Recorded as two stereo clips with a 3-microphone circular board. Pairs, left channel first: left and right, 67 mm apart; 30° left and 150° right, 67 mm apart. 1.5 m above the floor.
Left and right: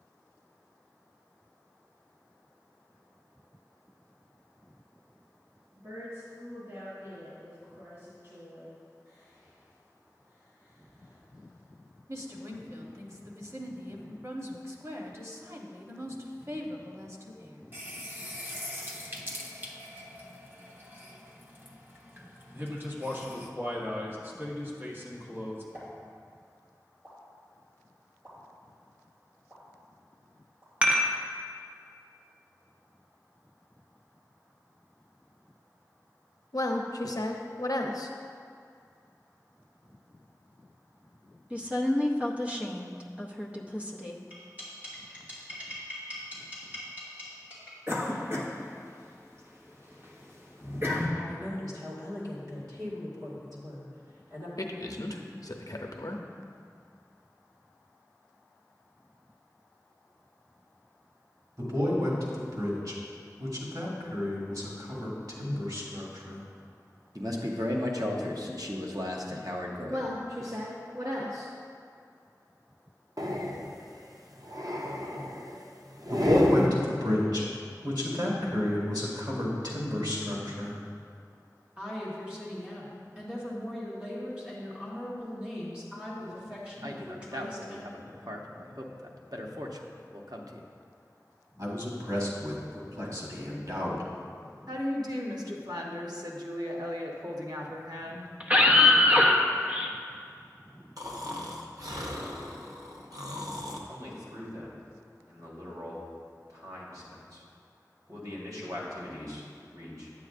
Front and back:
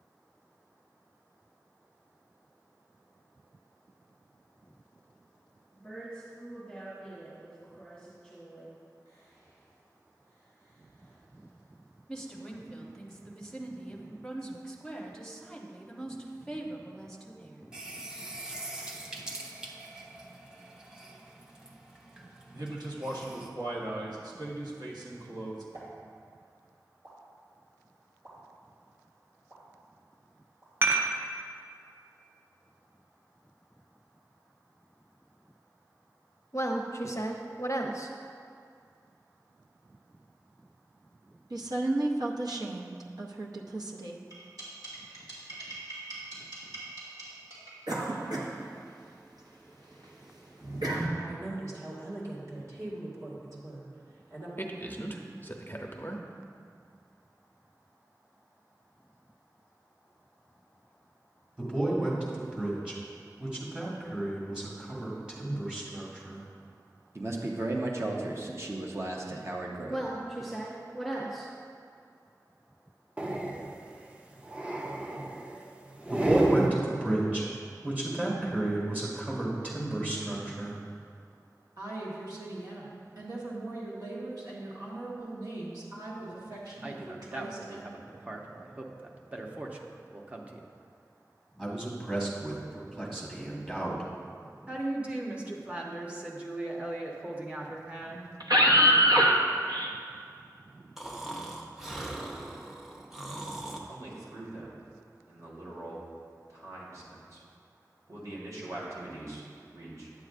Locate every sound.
5.8 s a woman speaking: 65° right, 1.7 m
9.1 s whispering: 130° right, 2.5 m
12.1 s a woman speaking: 50° right, 0.9 m
17.7 s a running tap: 80° right, 0.6 m
22.5 s a man speaking: 150° right, 1.3 m
25.7 s a pop: 140° right, 3 m
30.8 s dishes clattering: 150° right, 0.6 m
36.5 s a woman speaking: 70° left, 0.6 m
41.5 s a woman speaking: 160° right, 0.7 m
44.3 s cutlery clinking: 155° right, 2.5 m
47.9 s a cough: 140° right, 1.3 m
51.2 s a woman speaking: 115° right, 2 m
54.6 s a man speaking: 85° left, 0.7 m
61.6 s a man speaking: 75° right, 2 m
67.2 s a man speaking: 105° right, 0.9 m
69.9 s a woman speaking: 60° right, 0.7 m
73.2 s breathing: 80° right, 0.5 m
76.1 s a man speaking: 85° right, 2 m
81.8 s a woman speaking: 165° right, 1.8 m
86.8 s a man speaking: 80° right, 0.7 m
91.6 s a man speaking: 70° right, 1.6 m
94.7 s a woman speaking: 80° right, 1.0 m
98.4 s a scream: 160° right, 0.9 m
101.0 s snoring: 65° right, 0.7 m
103.9 s a man speaking: 115° right, 2.0 m